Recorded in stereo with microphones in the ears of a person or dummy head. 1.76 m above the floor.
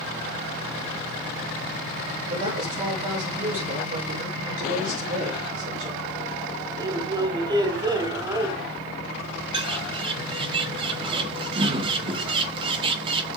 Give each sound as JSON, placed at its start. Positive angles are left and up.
{"t": 2.3, "sound": "a woman speaking", "side_deg": -45, "distance_m": 5.5}
{"t": 6.8, "sound": "a man speaking", "side_deg": -25, "distance_m": 1.4}
{"t": 9.5, "sound": "a bird", "side_deg": -30, "distance_m": 1.5}